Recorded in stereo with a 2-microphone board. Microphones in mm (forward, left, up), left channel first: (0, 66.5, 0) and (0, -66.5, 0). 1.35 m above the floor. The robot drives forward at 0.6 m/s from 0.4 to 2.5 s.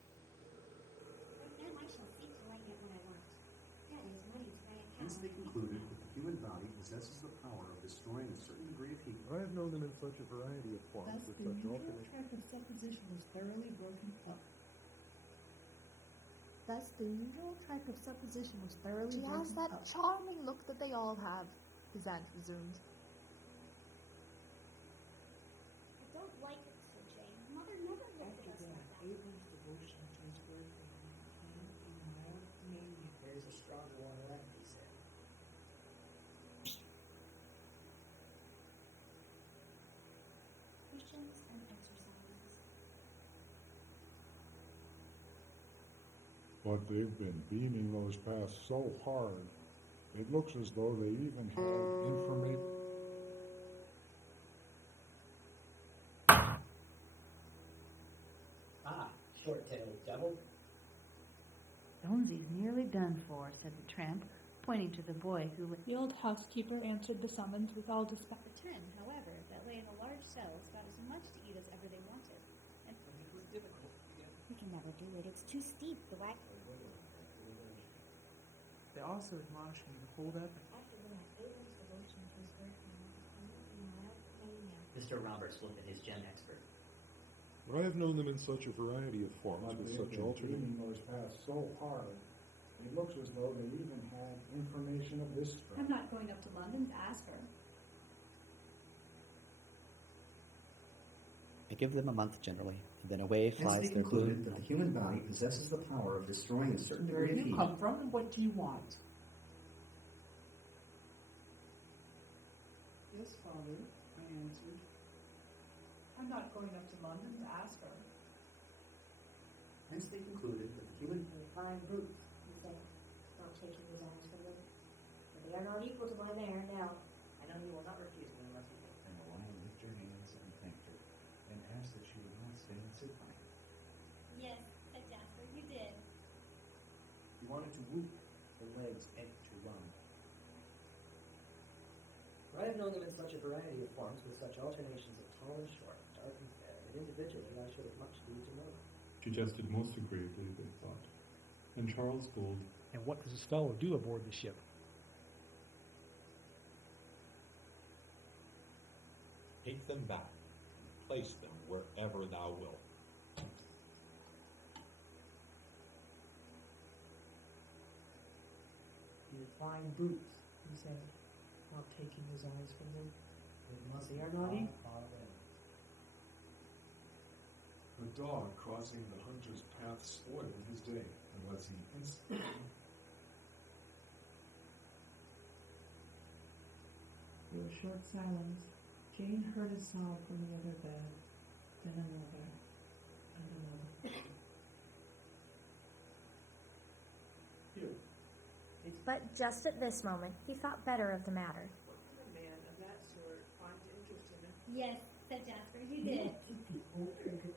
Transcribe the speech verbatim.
Then I shall seek to lighten it when I want. That is, money to buy a cow. Hence they concluded that the human body possesses the power of destroying a certain degree of heat. I have known them in such a variety of forms. Thus, with the such alternate track of supposition was thoroughly broken up. Thus, the usual type of supposition was thoroughly she broken up. She has that up. charming look that they all have, his aunt resumed. I don't like it, said Jane. Mother never looked at us like that. Abel's devotion to his word for him became a mild mania. There's a strong one left, he said. Christians and exercises. But they've been beaming those paths so hard, it looks as though they even have information. Ah, short-tailed devil. Jonesy's nearly done for, said the tramp, pointing to the boy who... The old housekeeper answered the summons with all dispatch. The ten, however, that lay in the large cells got as much to eat as ever they wanted. And it was difficult to get. We can never do it. It's too steep, the whack. They also admonished me to hold up. After that, Abel's devotion to his word became a mild mania. Mister Roberts looked at his gem expert. But I have known them in such a variety of forms, but with such alternating those paths so hard, it looks as though they even had information of this strength. I'm not going up to London to ask her. I give them a month generally, and then away flies their gloom. That the human body possesses the power of destroying a certain degree of heat. Where do you come from, and what do you want? Yes, Father, I answered. I'm not going up to London to ask her. Hence they concluded that the human... Fine boots, he said, not taking his eyes from them. But they are not equal to my mare now. I know you will not refuse me unless you will. And the lion lifted her hands and thanked her, and asked that she would not stay and sit by him. Yes, said Jasper, you did. He wanted to whoop, the legs ached to run. For I have known them in such a variety of forms, with such alternations of tall and short, dark and fair, that individually I should have much need to know. She jested most agreeably, they thought. And Charles Gould. And what does Estella do aboard the ship? Take them back, and place them wherever thou wilt. You fine boots, he said, not taking his eyes from them. They are not equal. The dog crossing the hunter's path spoiled his day, unless he instantly... There was short silence. Jane heard a sob from the other bed, then another, and another. Here. But just at this moment, he thought better of the matter. What can a man of that sort find interesting? Yes, said Jasper, you did. Keep the old trinket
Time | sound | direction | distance
1.4 | a woman speaking | 65° right (ahead or behind) | 4.5 m
5.0 | a man speaking | 20° right (ahead or behind) | 3 m
9.2 | a man speaking | 15° left (ahead or behind) | 0.6 m
11.1 | a woman speaking | 75° left (ahead or behind) | 1.3 m
16.7 | a woman speaking | 25° right (ahead or behind) | 1.3 m
19.1 | a woman speaking | 30° left (ahead or behind) | 0.6 m
26.0 | a woman speaking | 55° right (ahead or behind) | 1.2 m
28.2 | a woman speaking | 55° left (ahead or behind) | 1.7 m
33.2 | a man speaking | 85° right | 5 m
36.6 | a clunk | 55° left (ahead or behind) | 0.6 m
40.9 | a woman speaking | 55° right (ahead or behind) | 3.5 m
46.6 | a man speaking | 55° right (ahead or behind) | 1.0 m
51.6 | a guitar | 35° left (ahead or behind) | 1.6 m
56.3 | a thud | 15° right (ahead or behind) | 0.7 m
58.8 | a man speaking | 35° right (ahead or behind) | 5.5 m
62.0 | a woman speaking | 10° left (ahead or behind) | 0.9 m
65.9 | a woman speaking | 45° left (ahead or behind) | 0.9 m
68.5 | a woman speaking | 70° right (ahead or behind) | 1.2 m
73.0 | a man speaking | 55° right (ahead or behind) | 3 m
74.5 | a woman speaking | 55° right (ahead or behind) | 0.8 m
76.4 | a man speaking | 55° right (ahead or behind) | 3.5 m
79.0 | a woman speaking | 20° right (ahead or behind) | 1.1 m
80.7 | a woman speaking | 25° right (ahead or behind) | 5 m
84.9 | a man speaking | 80° right | 3.5 m
87.7 | a man speaking | 70° right (ahead or behind) | 0.7 m
89.6 | a man speaking | 45° right (ahead or behind) | 3 m
95.8 | a woman speaking | 80° right | 2 m
101.7 | a man speaking | 55° right (ahead or behind) | 0.5 m
103.6 | a man speaking | 75° right (ahead or behind) | 2.5 m
107.1 | a woman speaking | 30° right (ahead or behind) | 2.5 m
113.1 | a woman speaking | 75° right (ahead or behind) | 4 m
116.2 | a woman speaking | 45° right (ahead or behind) | 5.5 m
119.9 | a man speaking | 40° right (ahead or behind) | 3.5 m
121.3 | a woman speaking | 45° right (ahead or behind) | 3 m
127.4 | a man speaking | 45° right (ahead or behind) | 3.5 m
129.0 | a man speaking | 60° right (ahead or behind) | 5 m
134.3 | a woman speaking | 55° right (ahead or behind) | 4 m
137.4 | a man speaking | 75° right (ahead or behind) | 2.5 m
142.5 | a man speaking | 55° right (ahead or behind) | 4 m
149.2 | a man speaking | 80° left | 1.6 m
152.9 | a man speaking | 5° right (ahead or behind) | 0.5 m
159.6 | a man speaking | 55° left (ahead or behind) | 1.3 m
163.3 | a thud | 40° right (ahead or behind) | 1.6 m
169.3 | a woman speaking | 75° left (ahead or behind) | 1.4 m
173.7 | a man speaking | 80° right | 5.5 m
178.0 | a man speaking | 50° right (ahead or behind) | 4.5 m
182.3 | a cough | 85° right | 2.5 m
187.5 | a woman speaking | 90° right | 1.7 m
194.0 | a cough | 65° left (ahead or behind) | 1.1 m
197.8 | a man speaking | 45° right (ahead or behind) | 5.5 m
199.1 | a woman speaking | 20° left (ahead or behind) | 0.8 m
201.9 | a woman speaking | 80° right | 5 m
204.7 | a woman speaking | 75° right (ahead or behind) | 1.4 m
206.0 | a woman speaking | 80° right | 7.5 m